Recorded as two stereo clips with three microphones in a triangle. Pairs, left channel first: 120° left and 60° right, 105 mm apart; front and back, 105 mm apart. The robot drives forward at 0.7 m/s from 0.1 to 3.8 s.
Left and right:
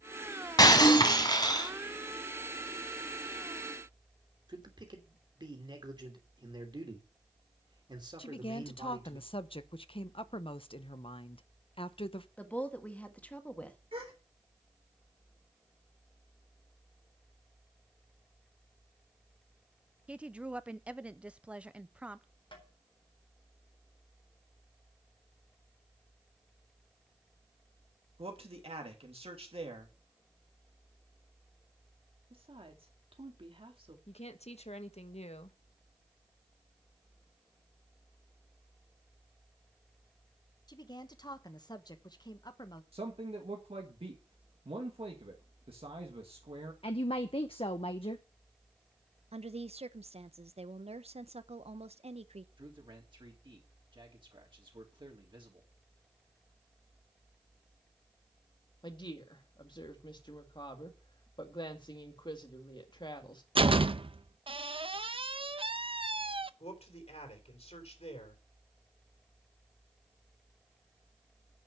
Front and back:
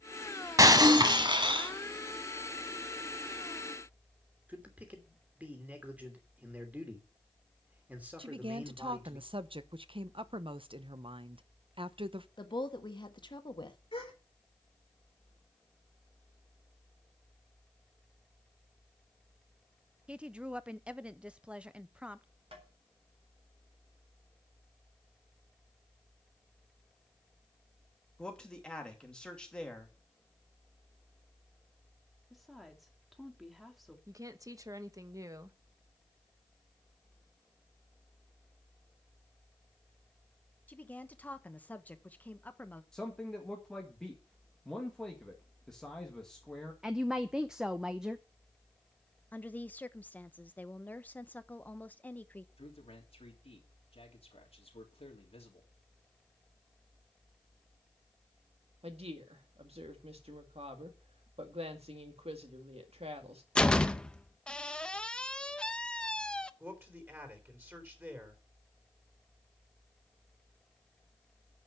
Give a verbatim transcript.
Could the picket be negligent in their duty, and suffer She began the to talk on the subject which came uppermost in her mind. After the... The bull that we had the trouble with. Katie drew up in evident displeasure and prompt. Go up to the attic and search there. Besides, don't be half so... You can't teach her anything new. She began to talk on the subject which came uppermost. Something that looked like beef. One flake of it, the size of a square... And you may think so, Major. Under these circumstances, they will nurse and suckle almost any creature. Through the rent three deep, jagged scratches were clearly visible. My dear, observed Mister Micawber, but glancing inquisitively at Traddles. Go up to the attic and search there.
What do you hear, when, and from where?
0.6 s breaking glass: 145° left, 1.3 m; by 1.7 s 160° left, 1.9 m
4.5 s a man speaking: 105° right, 3 m
8.2 s a woman speaking: 150° left, 0.7 m
12.4 s a woman speaking: 45° left, 1.3 m
13.9 s a gasp: 35° right, 3.5 m
20.1 s a woman speaking: 120° right, 0.5 m
22.5 s tapping: 155° left, 4 m
28.2 s a man speaking: 80° right, 2.5 m
32.3 s a woman speaking: 90° right, 2 m
34.1 s a woman speaking: 120° left, 1.0 m
40.7 s a woman speaking: 75° left, 1.2 m
42.9 s a man speaking: 85° right, 1.7 m
46.8 s a woman speaking: 95° left, 0.7 m
49.3 s a woman speaking: 75° right, 0.7 m
52.6 s a man speaking: 20° right, 3 m
58.8 s a woman speaking: 165° left, 2 m
63.5 s a door slam: 80° right, 0.5 m
66.6 s a man speaking: 110° left, 3.5 m